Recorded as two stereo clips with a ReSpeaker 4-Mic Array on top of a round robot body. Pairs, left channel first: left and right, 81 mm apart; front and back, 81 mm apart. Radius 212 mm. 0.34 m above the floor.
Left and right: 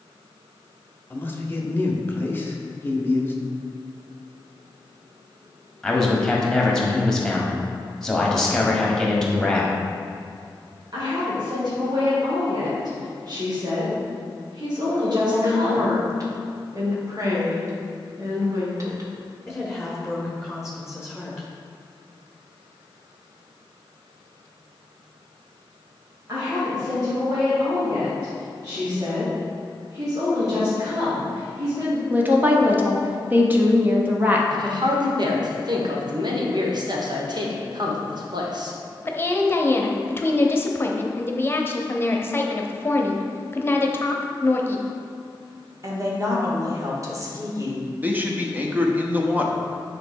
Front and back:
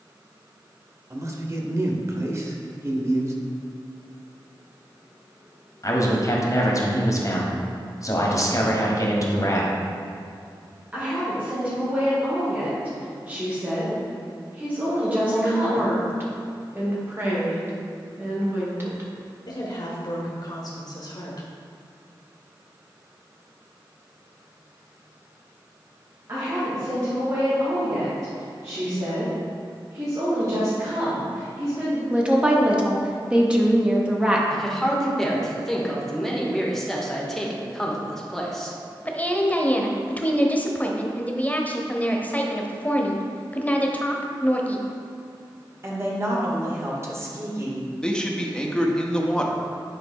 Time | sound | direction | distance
1.1 | a man speaking | 145° left | 1.4 m
5.8 | a man speaking | 10° left | 1.7 m
10.9 | a woman speaking | 110° right | 2 m
15.1 | a woman speaking | 125° right | 2 m
19.5 | a woman speaking | straight ahead | 1.5 m
26.3 | a woman speaking | 140° right | 2.5 m
32.1 | a woman speaking | 120° right | 1.4 m
34.5 | a man speaking | 85° right | 1.6 m
39.0 | a woman speaking | 55° left | 1.2 m
45.8 | a woman speaking | 130° right | 1.8 m
48.0 | a man speaking | 70° right | 1.1 m